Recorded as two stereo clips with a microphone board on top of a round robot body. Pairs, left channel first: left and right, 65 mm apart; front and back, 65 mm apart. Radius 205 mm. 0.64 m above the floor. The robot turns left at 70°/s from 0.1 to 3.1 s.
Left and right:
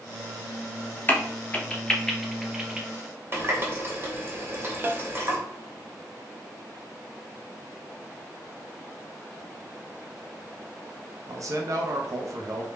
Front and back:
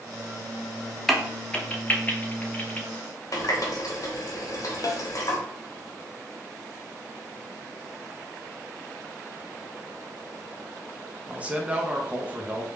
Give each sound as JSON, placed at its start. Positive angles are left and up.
{"t": 1.1, "sound": "a crack", "azimuth_deg": 85, "distance_m": 1.0}
{"t": 3.3, "sound": "a running tap", "azimuth_deg": -30, "distance_m": 1.2}
{"t": 4.8, "sound": "a snare drum", "azimuth_deg": -30, "distance_m": 0.6}
{"t": 11.3, "sound": "a man speaking", "azimuth_deg": -110, "distance_m": 0.7}